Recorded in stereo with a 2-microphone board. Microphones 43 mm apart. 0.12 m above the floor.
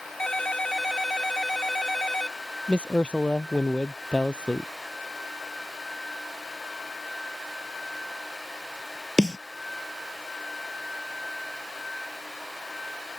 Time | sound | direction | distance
0.2 | a ringtone | 15° left (ahead or behind) | ?
2.7 | a man speaking | 30° left (ahead or behind) | ?
9.2 | a snare drum | 15° left (ahead or behind) | ?